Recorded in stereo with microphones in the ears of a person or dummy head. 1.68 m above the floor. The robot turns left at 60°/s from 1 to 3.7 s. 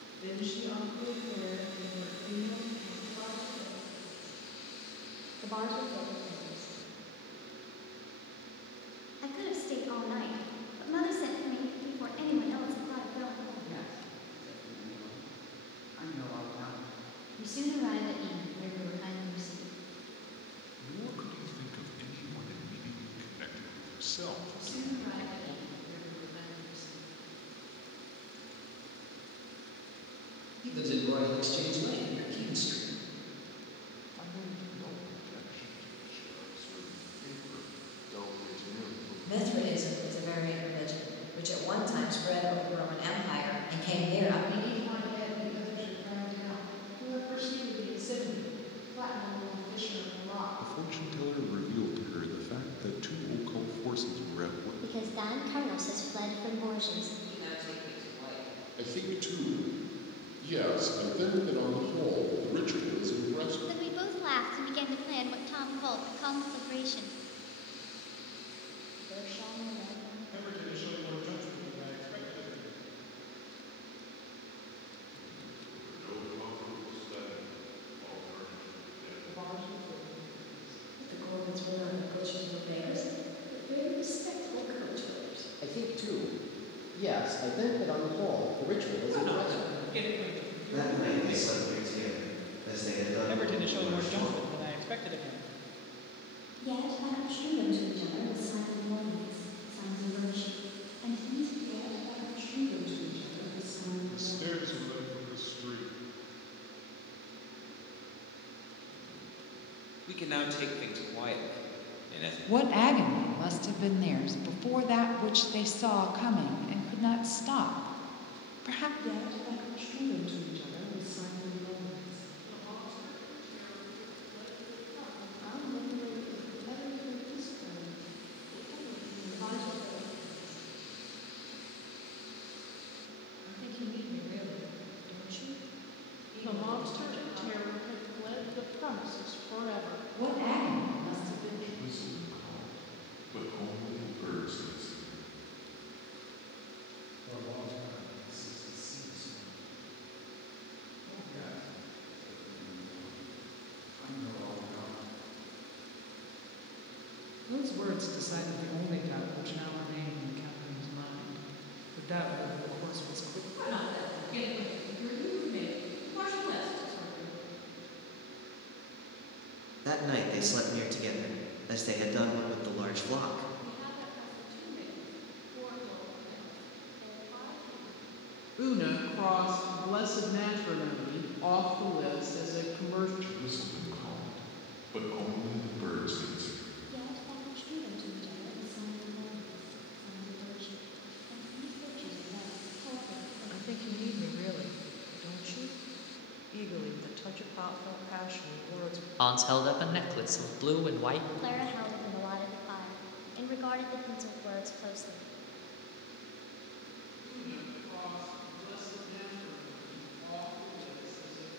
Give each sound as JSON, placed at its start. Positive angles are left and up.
{"t": 0.2, "sound": "a woman speaking", "azimuth_deg": 50, "distance_m": 1.8}
{"t": 3.1, "sound": "a woman speaking", "azimuth_deg": -95, "distance_m": 2.0}
{"t": 5.4, "sound": "a woman speaking", "side_deg": -20, "distance_m": 0.9}
{"t": 9.2, "sound": "a woman speaking", "side_deg": 75, "distance_m": 1.0}
{"t": 13.4, "sound": "a man speaking", "side_deg": 20, "distance_m": 1.3}
{"t": 17.4, "sound": "a woman speaking", "side_deg": -5, "distance_m": 0.7}
{"t": 20.8, "sound": "a man speaking", "side_deg": 55, "distance_m": 0.7}
{"t": 24.5, "sound": "a woman speaking", "side_deg": -80, "distance_m": 1.0}
{"t": 30.6, "sound": "a man speaking", "side_deg": -70, "distance_m": 1.1}
{"t": 34.2, "sound": "a man speaking", "side_deg": 20, "distance_m": 0.9}
{"t": 39.2, "sound": "a woman speaking", "side_deg": 85, "distance_m": 1.3}
{"t": 44.5, "sound": "a woman speaking", "side_deg": -20, "distance_m": 2.0}
{"t": 50.6, "sound": "a man speaking", "side_deg": 70, "distance_m": 0.6}
{"t": 54.8, "sound": "a woman speaking", "side_deg": -20, "distance_m": 0.6}
{"t": 57.2, "sound": "a man speaking", "side_deg": -25, "distance_m": 1.0}
{"t": 58.8, "sound": "a man speaking", "side_deg": -45, "distance_m": 0.8}
{"t": 63.7, "sound": "a woman speaking", "side_deg": 60, "distance_m": 0.6}
{"t": 69.0, "sound": "a woman speaking", "side_deg": 10, "distance_m": 0.7}
{"t": 70.3, "sound": "a man speaking", "side_deg": 55, "distance_m": 2.0}
{"t": 75.7, "sound": "a man speaking", "side_deg": -40, "distance_m": 1.6}
{"t": 79.2, "sound": "a woman speaking", "side_deg": 0, "distance_m": 2.0}
{"t": 81.0, "sound": "a woman speaking", "side_deg": -75, "distance_m": 1.1}
{"t": 85.6, "sound": "a man speaking", "side_deg": 15, "distance_m": 0.7}
{"t": 89.0, "sound": "a woman speaking", "side_deg": -55, "distance_m": 0.9}
{"t": 90.7, "sound": "a man speaking", "side_deg": -70, "distance_m": 1.0}
{"t": 93.3, "sound": "a man speaking", "side_deg": -10, "distance_m": 0.5}
{"t": 96.6, "sound": "a woman speaking", "side_deg": 25, "distance_m": 1.9}
{"t": 101.6, "sound": "a woman speaking", "side_deg": -65, "distance_m": 2.0}
{"t": 104.1, "sound": "a man speaking", "side_deg": -20, "distance_m": 0.7}
{"t": 110.1, "sound": "a man speaking", "side_deg": 40, "distance_m": 0.6}
{"t": 112.5, "sound": "a woman speaking", "side_deg": 50, "distance_m": 0.6}
{"t": 119.0, "sound": "a woman speaking", "side_deg": -5, "distance_m": 1.0}
{"t": 122.4, "sound": "a woman speaking", "side_deg": -70, "distance_m": 2.0}
{"t": 125.2, "sound": "a woman speaking", "side_deg": 25, "distance_m": 1.2}
{"t": 129.3, "sound": "a woman speaking", "side_deg": 70, "distance_m": 1.2}
{"t": 133.4, "sound": "a woman speaking", "side_deg": -50, "distance_m": 0.9}
{"t": 136.4, "sound": "a woman speaking", "side_deg": 35, "distance_m": 0.5}
{"t": 140.2, "sound": "a woman speaking", "side_deg": -50, "distance_m": 1.1}
{"t": 141.6, "sound": "a man speaking", "side_deg": 35, "distance_m": 1.0}
{"t": 147.3, "sound": "a man speaking", "side_deg": -50, "distance_m": 1.1}
{"t": 151.0, "sound": "a man speaking", "side_deg": -65, "distance_m": 1.4}
{"t": 157.5, "sound": "a woman speaking", "side_deg": -60, "distance_m": 0.6}
{"t": 163.5, "sound": "a woman speaking", "side_deg": 65, "distance_m": 2.0}
{"t": 169.8, "sound": "a man speaking", "side_deg": -70, "distance_m": 0.6}
{"t": 173.6, "sound": "a woman speaking", "side_deg": -55, "distance_m": 0.7}
{"t": 178.6, "sound": "a woman speaking", "side_deg": 65, "distance_m": 0.5}
{"t": 183.2, "sound": "a man speaking", "side_deg": -10, "distance_m": 1.3}
{"t": 186.9, "sound": "a woman speaking", "side_deg": -25, "distance_m": 0.9}
{"t": 193.5, "sound": "a woman speaking", "side_deg": 45, "distance_m": 0.5}
{"t": 199.2, "sound": "a man speaking", "side_deg": 75, "distance_m": 0.5}
{"t": 201.4, "sound": "a woman speaking", "side_deg": 85, "distance_m": 0.6}
{"t": 207.2, "sound": "a woman speaking", "side_deg": -45, "distance_m": 1.5}